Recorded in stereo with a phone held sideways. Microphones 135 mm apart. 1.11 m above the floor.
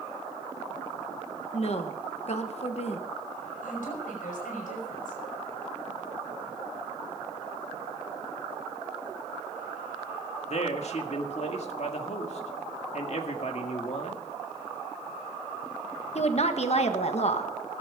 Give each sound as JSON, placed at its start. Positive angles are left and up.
{"t": 1.5, "sound": "a woman speaking", "side_deg": 50, "distance_m": 1.2}
{"t": 3.6, "sound": "a woman speaking", "side_deg": 75, "distance_m": 5.5}
{"t": 10.5, "sound": "a man speaking", "side_deg": 55, "distance_m": 1.8}
{"t": 16.1, "sound": "a woman speaking", "side_deg": 55, "distance_m": 1.3}